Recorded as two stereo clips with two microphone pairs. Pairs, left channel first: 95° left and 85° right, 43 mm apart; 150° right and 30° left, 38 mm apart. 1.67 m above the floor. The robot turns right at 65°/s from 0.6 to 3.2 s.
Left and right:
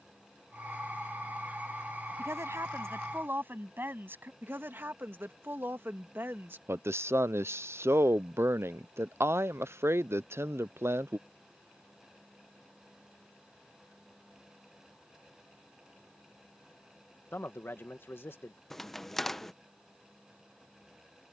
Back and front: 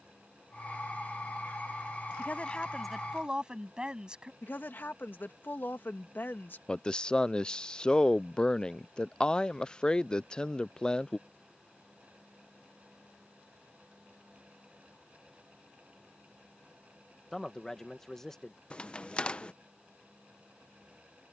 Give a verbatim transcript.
Because it happens that full often bends. Because it happens that full often bends. But the sun is so burning that I am afraid the tender plant will. Some of the regiments resisted.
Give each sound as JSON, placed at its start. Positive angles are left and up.
{"t": 2.2, "sound": "a woman speaking", "azimuth_deg": -105}
{"t": 4.4, "sound": "a woman speaking", "azimuth_deg": -115}
{"t": 6.7, "sound": "a man speaking", "azimuth_deg": -85}
{"t": 17.3, "sound": "a man speaking", "azimuth_deg": 130}
{"t": 18.7, "sound": "a crack", "azimuth_deg": 175}